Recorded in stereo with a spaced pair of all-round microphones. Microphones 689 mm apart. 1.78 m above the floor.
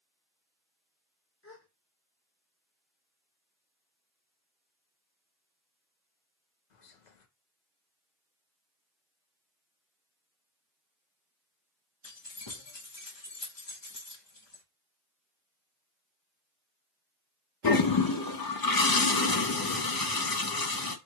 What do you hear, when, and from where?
1.4 s a gasp: 20° left (ahead or behind), 1.0 m
6.7 s whispering: 85° left, 0.9 m
12.0 s keys jangling: 40° left (ahead or behind), 1.0 m
17.6 s a toilet flushing: 35° left (ahead or behind), 0.6 m